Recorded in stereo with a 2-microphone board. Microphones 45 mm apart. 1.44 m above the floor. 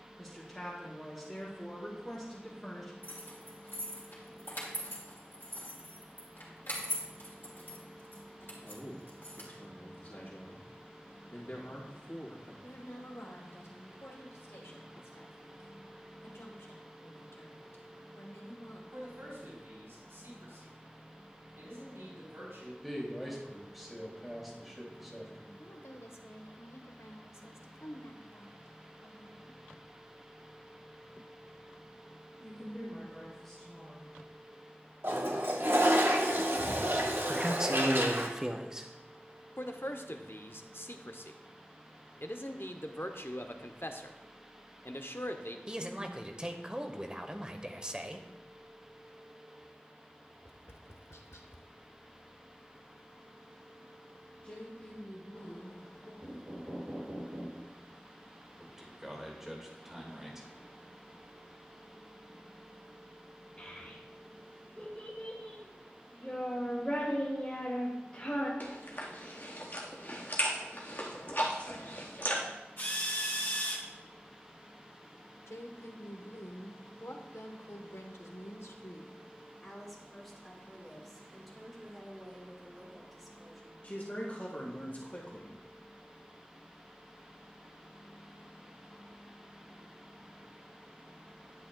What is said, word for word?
Mister Tappan was therefore requested to furnish Oh, it's from the design journal. And there are four. We've now arrived at an important station, Mister A junction will be determined. When the new one. For the first of these, secrecy. It is indeed the virtue. Big iceberg sailed past the ship this afternoon. We will go this way and have the ground access to come back. You can do my breakfast tomorrow. Perhaps a little feelings. For the first of these, secrecy. It is indeed the virtue of a confessor, and assuredly he isn't likely to take cold without him, I dare say. God, I judged the time right. You're running out of time. J P Bloom walked down Cold Branch's main street. Alice pursed up her lips and turned her head away with a look of displeasure. She is very clever and learns quickly.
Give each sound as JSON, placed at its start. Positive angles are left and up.
{"t": 0.2, "sound": "a woman speaking", "side_deg": 10, "distance_m": 1.5}
{"t": 3.0, "sound": "keys jangling", "side_deg": 50, "distance_m": 2.0}
{"t": 8.6, "sound": "a man speaking", "side_deg": 40, "distance_m": 2.0}
{"t": 12.6, "sound": "a woman speaking", "side_deg": 80, "distance_m": 2.0}
{"t": 18.9, "sound": "a man speaking", "side_deg": -75, "distance_m": 3.5}
{"t": 22.8, "sound": "a man speaking", "side_deg": 0, "distance_m": 2.5}
{"t": 25.6, "sound": "a woman speaking", "side_deg": 75, "distance_m": 1.0}
{"t": 32.4, "sound": "a woman speaking", "side_deg": 10, "distance_m": 2.5}
{"t": 35.0, "sound": "a toilet flushing", "side_deg": -60, "distance_m": 0.9}
{"t": 37.3, "sound": "a man speaking", "side_deg": -15, "distance_m": 0.6}
{"t": 39.6, "sound": "a man speaking", "side_deg": 55, "distance_m": 0.6}
{"t": 45.7, "sound": "a man speaking", "side_deg": -20, "distance_m": 0.8}
{"t": 50.5, "sound": "tapping", "side_deg": 70, "distance_m": 0.6}
{"t": 54.4, "sound": "a woman speaking", "side_deg": 35, "distance_m": 2.5}
{"t": 56.2, "sound": "knocking", "side_deg": -30, "distance_m": 4.5}
{"t": 58.6, "sound": "a man speaking", "side_deg": -5, "distance_m": 1.7}
{"t": 63.6, "sound": "a child speaking", "side_deg": 20, "distance_m": 2.0}
{"t": 68.6, "sound": "chewing", "side_deg": 45, "distance_m": 1.3}
{"t": 72.8, "sound": "a drill", "side_deg": 50, "distance_m": 1.8}
{"t": 75.5, "sound": "a woman speaking", "side_deg": 85, "distance_m": 1.0}
{"t": 79.6, "sound": "a woman speaking", "side_deg": 0, "distance_m": 1.6}
{"t": 83.8, "sound": "a man speaking", "side_deg": 35, "distance_m": 1.3}